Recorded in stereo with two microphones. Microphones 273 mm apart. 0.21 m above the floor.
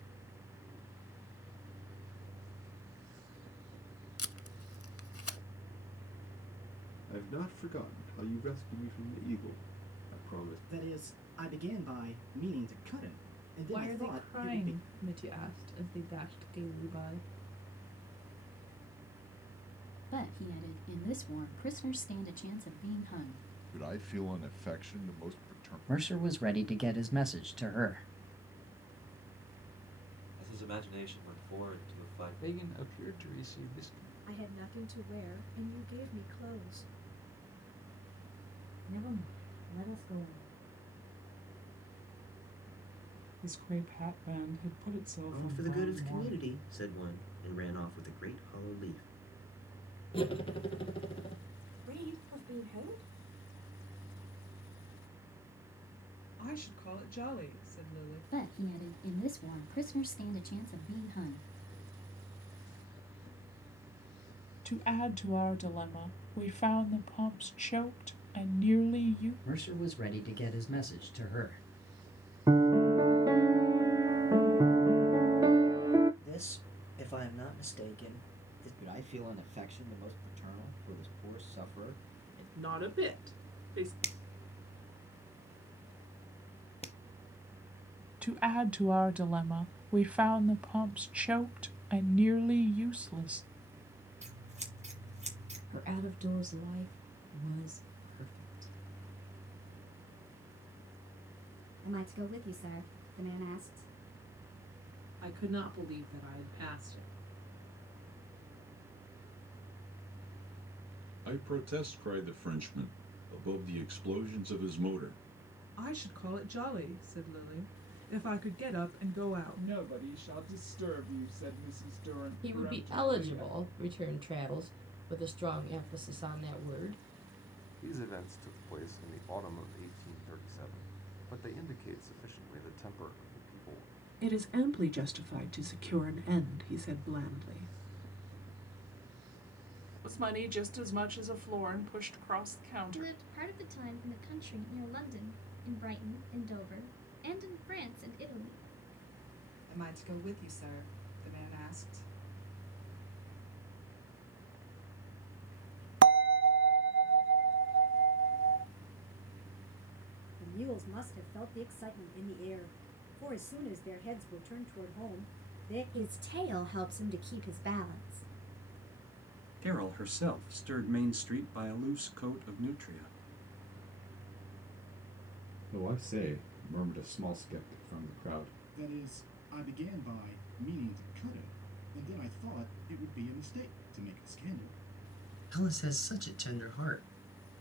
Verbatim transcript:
I have not forgotten how you rescued me from the eagle. I promise. That is, I began by meaning to cut him, and then Why I are thought they crying? It would be... Mitya asked as they dashed gaily by. But, he added, in this war, prisoners stand a chance of being hung. But I feel an affection the most paternal. Mercer was ready to get his message to her. As his imagination went forward to a fight, Fagin appeared to receive this. I had nothing to wear, and you gave me clothes. Never mind. Let us go. His crepe hat band had put itself All for the good of the community, said one, and ran off with a great hollow leaf. Afraid of being held? I should call it jolly, said Lily. But, he added, in this war, prisoners stand a chance of being hung. To add to our dilemma, we found the pumps choked and nearly you. Mercer was ready to get his message to her. This, if I am not mistaken, is did I feel an affection the most paternal for this poor sufferer? Not a bit. Based to add to our dilemma, we found the pumps choked and nearly useless. Her out-of-doors life was perfect. Am I to go with you, sir? The man asked. I could not believe that I had passed it. I protest, cried the Frenchman, above the explosions of his motor. I should call it jolly, said Lily, if I could get up and go out. Nobody shall disturb you, said Missus Durant. He would be eligible, returned Traddles, with a strong emphasis on that word. These events took place in the autumn of eighteen thirty-seven, but they indicate sufficiently the temper of the people. It is amply justified to secure an end, he said blandly. Was money just as much as a florin pushed across the counter? He lived part of the time in the country near London, in Brighton, in Dover, and in France and Italy. Am I to go with you, sir? The man asked. The mules must have felt the excitement in the air, for as soon as their heads were turned toward home, they, his tail helps him to keep his balance. Carol herself stirred Main Street by a loose coat of nutria. Oh, I say, murmured a small skeptic from the crowd. That is, I began by meaning to cut it, and then I thought it would be a mistake to make a scandal. Alice has such a tender heart.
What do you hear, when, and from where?
4.2 s tape being pulled: 55° left (ahead or behind), 0.6 m
7.1 s a man speaking: 25° left (ahead or behind), 2.5 m
10.7 s a man speaking: 65° right (ahead or behind), 4 m
13.7 s a woman speaking: 20° right (ahead or behind), 2.5 m
20.1 s a woman speaking: 30° left (ahead or behind), 1.9 m
23.7 s a man speaking: centre (ahead or behind), 1.0 m
25.9 s a man speaking: centre (ahead or behind), 1.1 m
30.4 s a man speaking: 75° right (ahead or behind), 5 m
32.4 s a man speaking: 10° left (ahead or behind), 1.1 m
34.3 s a woman speaking: 45° right (ahead or behind), 2 m
38.9 s a woman speaking: 35° right (ahead or behind), 2.0 m
43.4 s a woman speaking: 30° right (ahead or behind), 1.7 m
45.3 s a man speaking: 55° left (ahead or behind), 2.5 m
50.1 s cutlery clinking: 20° left (ahead or behind), 1.7 m
51.9 s a woman speaking: 80° right, 5 m
56.4 s a woman speaking: 30° left (ahead or behind), 3 m
58.3 s a woman speaking: 30° left (ahead or behind), 1.5 m
64.7 s a woman speaking: 25° left (ahead or behind), 1.1 m
69.5 s a man speaking: 35° left (ahead or behind), 1.7 m
72.5 s a piano: 15° right (ahead or behind), 0.8 m
76.2 s a man speaking: 10° left (ahead or behind), 4 m
78.8 s a man speaking: 25° right (ahead or behind), 2.5 m
82.5 s a woman speaking: 50° right (ahead or behind), 2 m
84.0 s a finger snap: 20° left (ahead or behind), 0.8 m
88.2 s a woman speaking: 5° right (ahead or behind), 1.0 m
94.2 s scissors: 25° right (ahead or behind), 3 m
95.7 s a woman speaking: 30° right (ahead or behind), 2.5 m
101.8 s a woman speaking: 50° right (ahead or behind), 1.8 m
105.2 s a woman speaking: 65° right (ahead or behind), 4 m
111.2 s a man speaking: 70° right (ahead or behind), 3.5 m
115.8 s a woman speaking: 60° right (ahead or behind), 3 m
119.6 s a woman speaking: 75° right (ahead or behind), 4.5 m
122.4 s a woman speaking: 20° right (ahead or behind), 2 m
127.8 s a man speaking: 10° left (ahead or behind), 1.0 m
134.2 s a woman speaking: 40° right (ahead or behind), 1.4 m
140.0 s a woman speaking: 30° right (ahead or behind), 1.7 m
142.9 s a woman speaking: 40° right (ahead or behind), 1.9 m
149.7 s a woman speaking: 70° right (ahead or behind), 5 m
156.0 s a bell: 45° right (ahead or behind), 0.5 m
160.4 s a woman speaking: 10° left (ahead or behind), 3.5 m
165.9 s a woman speaking: 40° right (ahead or behind), 2.5 m
169.6 s a man speaking: 65° right (ahead or behind), 2 m
175.7 s a man speaking: 30° right (ahead or behind), 2.0 m
178.8 s a man speaking: 55° right (ahead or behind), 4.5 m
185.5 s a man speaking: 55° left (ahead or behind), 2.5 m